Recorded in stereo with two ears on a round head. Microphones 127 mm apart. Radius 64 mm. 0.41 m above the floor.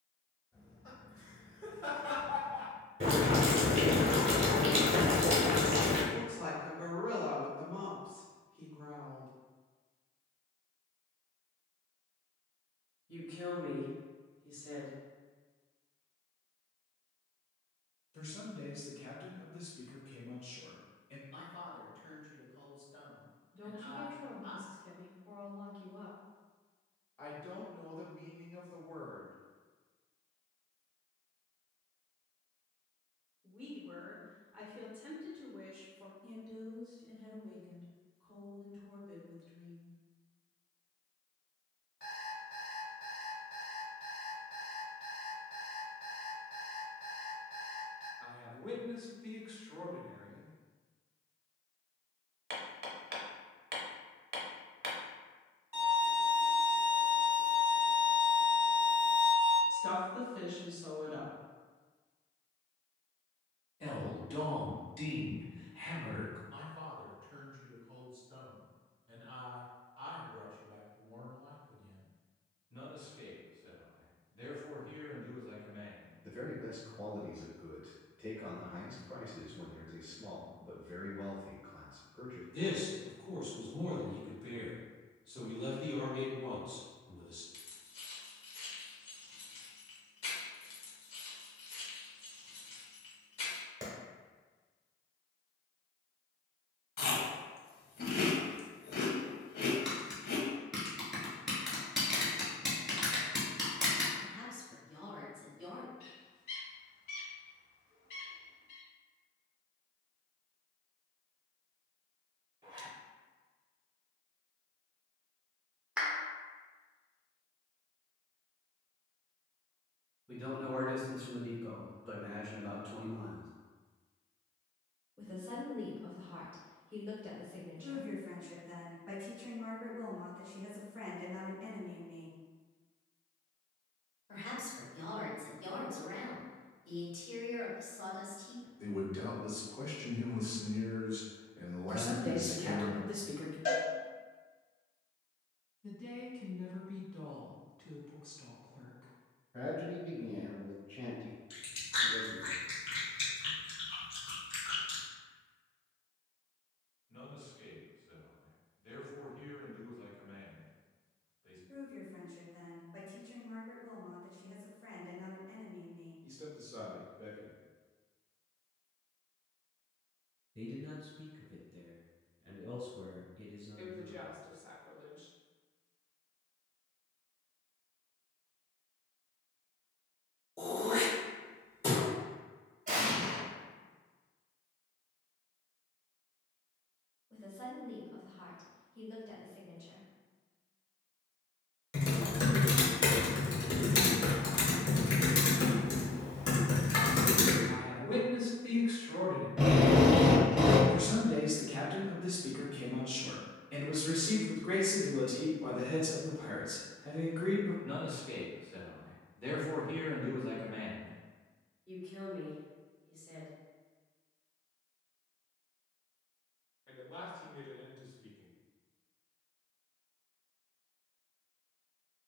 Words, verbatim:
Looks like a gorilla with the mumps, he growled. You kill me, he said. For some days, the captain of the speaker came on shore, and My father turned to the cold stone, and Don't you get I, your I, masks heavy, or I'll lock you up. I don't know the meaning of the word. We were. I feel tempted to wish for. He had dozed and had awakened, cold and torpid with dream. I have witnessed the extraordinary. Stuff the fish and sew it up. L. Dong Ding Hammer. My father turned you to cold stone, and I, I have brought you back to warm life again. None escape, said I. Therefore hear and do as I command. The very best qualities of goods take on the highest prices when there is a small but very wealthy class of purchasers. This, of course, was more than he could bear, so he left the army at once, and with a We don't know our distance from the depot, but imagine about twenty miles. With a sudden leap of the heart, he looked at the signature. Prove your friendship, then, by teaching Margaret Wilmot that she has a friend and not an enemy in me. Perhaps for yards and yards around, the interior of the sawdust heap. They would doubtless question him with sneers and For some days, the captain of the speaker. The day can never be dull to the bookstall clerk. Tragedy began with chanting. None escape, said I. Therefore hear and do as I command. They Prove your friendship, then, by teaching Margaret Wilmot that she has a friend and not an enemy in me. He stepped aside, beckoning. They did not speak of it there, and elsewhere it is not. It was just a sacrilege. With a sudden leap of the heart, he looked at the signature. I have witnessed the extraordinary. For some days, the captain of the speaker came on shore, and was received with great civility by the heads of the pirates, having agreed. None escape, said I. Therefore hear and do as I command. You kill me, he said. And at last he made an end to speaking.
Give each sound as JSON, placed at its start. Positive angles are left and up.
{"t": 0.5, "sound": "laughter", "side_deg": 20, "distance_m": 1.7}
{"t": 3.0, "sound": "boiling", "side_deg": -50, "distance_m": 0.9}
{"t": 6.1, "sound": "a woman speaking", "side_deg": 10, "distance_m": 1.4}
{"t": 13.1, "sound": "a woman speaking", "side_deg": 35, "distance_m": 1.7}
{"t": 18.1, "sound": "a man speaking", "side_deg": 45, "distance_m": 1.2}
{"t": 21.3, "sound": "a man speaking", "side_deg": 55, "distance_m": 1.6}
{"t": 23.5, "sound": "a woman speaking", "side_deg": -15, "distance_m": 0.9}
{"t": 27.2, "sound": "a woman speaking", "side_deg": 20, "distance_m": 1.5}
{"t": 33.4, "sound": "a woman speaking", "side_deg": -10, "distance_m": 0.8}
{"t": 36.2, "sound": "a woman speaking", "side_deg": 0, "distance_m": 1.3}
{"t": 42.0, "sound": "an alarm clock", "side_deg": 65, "distance_m": 1.8}
{"t": 48.2, "sound": "a man speaking", "side_deg": 5, "distance_m": 0.9}
{"t": 52.5, "sound": "hammering", "side_deg": -80, "distance_m": 0.6}
{"t": 55.7, "sound": "a violin", "side_deg": -15, "distance_m": 1.0}
{"t": 59.7, "sound": "a woman speaking", "side_deg": -5, "distance_m": 1.2}
{"t": 63.8, "sound": "a man speaking", "side_deg": 45, "distance_m": 1.7}
{"t": 66.5, "sound": "a man speaking", "side_deg": -40, "distance_m": 1.1}
{"t": 72.7, "sound": "a man speaking", "side_deg": 35, "distance_m": 1.7}
{"t": 76.2, "sound": "a man speaking", "side_deg": -10, "distance_m": 1.0}
{"t": 82.5, "sound": "a man speaking", "side_deg": 35, "distance_m": 1.4}
{"t": 87.5, "sound": "keys jangling", "side_deg": 40, "distance_m": 0.9}
{"t": 93.8, "sound": "a clap", "side_deg": -25, "distance_m": 0.9}
{"t": 97.0, "sound": "chewing", "side_deg": 80, "distance_m": 0.8}
{"t": 99.8, "sound": "tapping", "side_deg": 0, "distance_m": 1.0}
{"t": 104.2, "sound": "a woman speaking", "side_deg": -5, "distance_m": 1.3}
{"t": 106.0, "sound": "a bird", "side_deg": 80, "distance_m": 1.4}
{"t": 112.6, "sound": "a zipper", "side_deg": -30, "distance_m": 0.6}
{"t": 116.0, "sound": "a clap", "side_deg": -10, "distance_m": 0.5}
{"t": 120.3, "sound": "a man speaking", "side_deg": -5, "distance_m": 1.5}
{"t": 125.2, "sound": "a woman speaking", "side_deg": -15, "distance_m": 0.8}
{"t": 127.8, "sound": "a woman speaking", "side_deg": -10, "distance_m": 1.5}
{"t": 134.3, "sound": "a woman speaking", "side_deg": 35, "distance_m": 1.7}
{"t": 138.8, "sound": "a man speaking", "side_deg": 20, "distance_m": 1.0}
{"t": 141.9, "sound": "a man speaking", "side_deg": -5, "distance_m": 0.8}
{"t": 143.7, "sound": "a cowbell", "side_deg": 70, "distance_m": 1.5}
{"t": 145.8, "sound": "a woman speaking", "side_deg": 10, "distance_m": 1.5}
{"t": 149.5, "sound": "a man speaking", "side_deg": 10, "distance_m": 1.7}
{"t": 151.5, "sound": "chewing", "side_deg": 40, "distance_m": 1.0}
{"t": 157.1, "sound": "a man speaking", "side_deg": 55, "distance_m": 1.9}
{"t": 161.7, "sound": "a woman speaking", "side_deg": 25, "distance_m": 1.6}
{"t": 166.2, "sound": "a man speaking", "side_deg": -20, "distance_m": 0.8}
{"t": 170.6, "sound": "a man speaking", "side_deg": -45, "distance_m": 1.3}
{"t": 173.8, "sound": "a woman speaking", "side_deg": 15, "distance_m": 0.8}
{"t": 180.6, "sound": "throat clearing", "side_deg": 15, "distance_m": 1.7}
{"t": 182.9, "sound": "an explosion", "side_deg": -60, "distance_m": 0.7}
{"t": 187.3, "sound": "a woman speaking", "side_deg": 25, "distance_m": 1.7}
{"t": 191.9, "sound": "typing on a keyboard", "side_deg": 30, "distance_m": 0.8}
{"t": 197.7, "sound": "a man speaking", "side_deg": 55, "distance_m": 1.6}
{"t": 199.6, "sound": "a drill", "side_deg": -5, "distance_m": 0.5}
{"t": 200.9, "sound": "a man speaking", "side_deg": 5, "distance_m": 0.9}
{"t": 207.8, "sound": "a man speaking", "side_deg": 10, "distance_m": 0.9}
{"t": 211.9, "sound": "a woman speaking", "side_deg": 5, "distance_m": 1.4}
{"t": 216.9, "sound": "a man speaking", "side_deg": 30, "distance_m": 1.4}